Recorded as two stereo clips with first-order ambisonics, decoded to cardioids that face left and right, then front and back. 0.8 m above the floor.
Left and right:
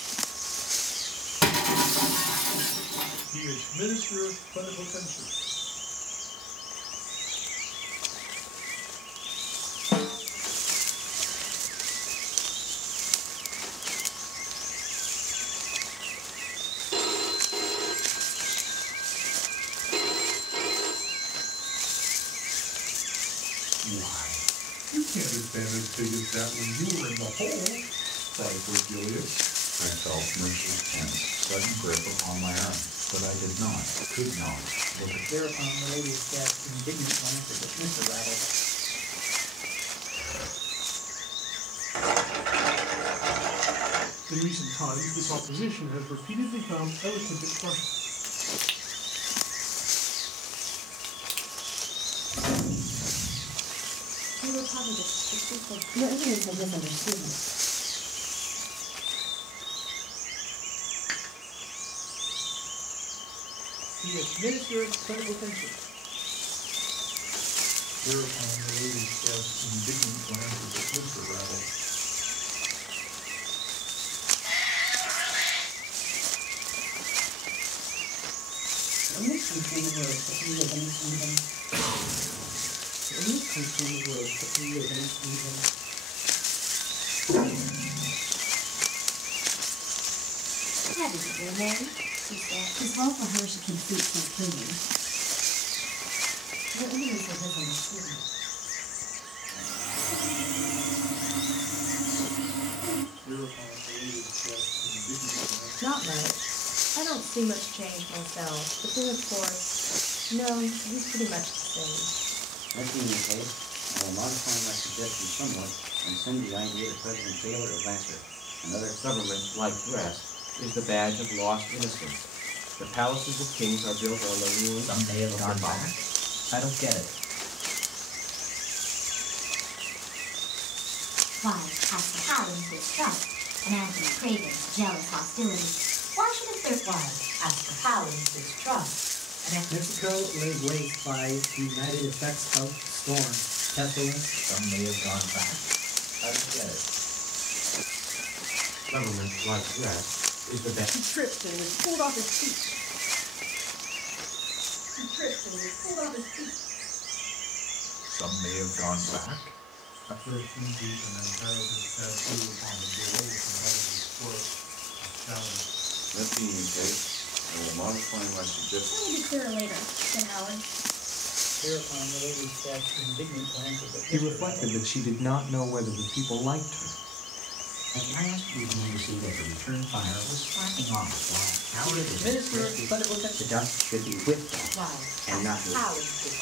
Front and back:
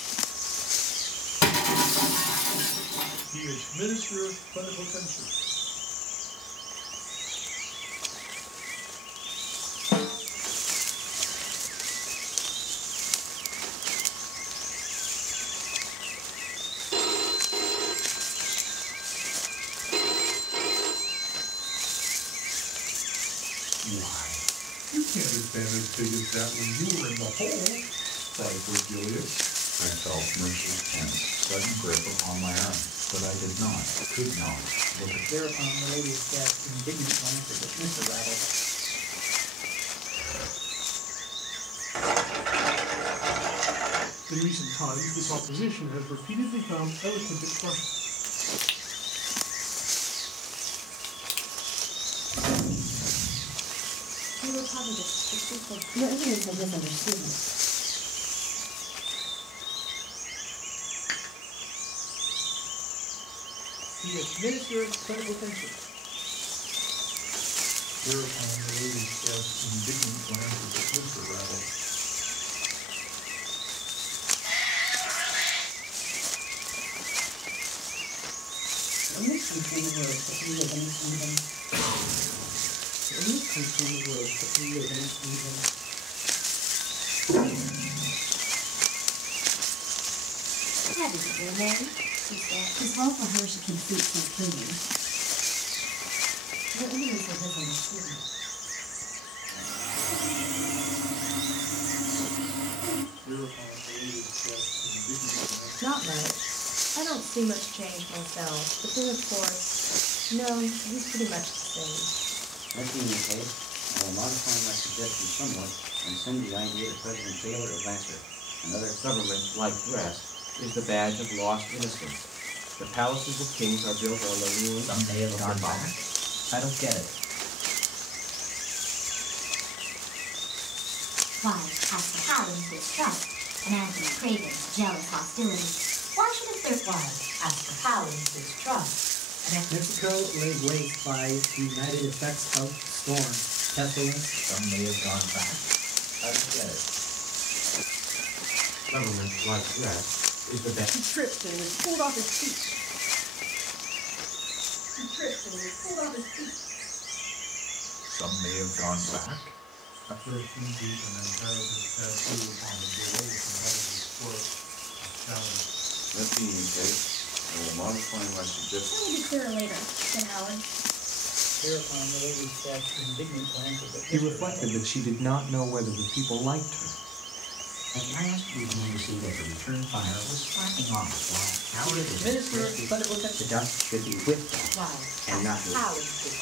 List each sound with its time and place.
1.4 s breaking glass: 15° right, 2.5 m
3.3 s a man speaking: 85° left, 1.1 m
9.9 s a snare drum: 30° left, 0.6 m
16.9 s a phone ringing: 140° right, 0.5 m
23.8 s a man speaking: 60° right, 1.5 m
29.8 s a man speaking: 75° right, 0.8 m
35.3 s a man speaking: 90° right, 1.2 m
40.1 s breathing: 80° left, 1.4 m
42.0 s a rattle: 110° right, 0.7 m
44.3 s a man speaking: 5° right, 1.0 m
48.2 s a pop: 5° right, 0.5 m
52.3 s a gunshot: 155° left, 0.7 m
54.4 s a woman speaking: 105° right, 0.5 m
56.0 s a woman speaking: 75° right, 1.3 m
61.1 s dishes clattering: 5° right, 0.7 m
64.0 s a man speaking: 25° right, 0.6 m
68.0 s a man speaking: straight ahead, 1.9 m
74.4 s a shout: 50° left, 1.3 m
79.1 s a woman speaking: 10° left, 1.2 m
81.7 s an explosion: 20° right, 0.6 m
83.1 s a woman speaking: 50° right, 0.8 m
87.3 s a piano: straight ahead, 2 m
91.0 s a woman speaking: 15° right, 1.5 m
92.8 s a woman speaking: 125° right, 1.1 m
96.7 s a woman speaking: 65° right, 1.6 m
99.5 s sawing: 150° right, 0.8 m
103.2 s a man speaking: 10° right, 1.7 m
105.8 s a woman speaking: 100° left, 0.5 m
112.7 s a man speaking: 80° right, 0.6 m
119.0 s a man speaking: 50° left, 0.7 m
124.8 s a man speaking: 60° left, 0.7 m
131.4 s a woman speaking: 160° right, 1.1 m
136.8 s a woman speaking: 45° right, 1.8 m
139.7 s a man speaking: 160° left, 0.7 m
144.4 s a man speaking: 145° right, 1.0 m
148.9 s a man speaking: straight ahead, 2 m
150.9 s a woman speaking: 110° left, 0.5 m
155.0 s a woman speaking: 5° right, 2.0 m
158.1 s a man speaking: 85° left, 0.6 m
160.2 s a man speaking: 25° left, 1.5 m
166.1 s a man speaking: 70° right, 0.8 m
168.9 s a woman speaking: 165° right, 0.7 m
171.6 s a man speaking: 20° right, 2 m
174.1 s a man speaking: 125° left, 0.5 m
177.9 s a man speaking: 20° right, 2 m
181.8 s a man speaking: 110° left, 0.7 m
183.4 s a man speaking: 35° right, 0.6 m
184.8 s a woman speaking: 130° right, 0.7 m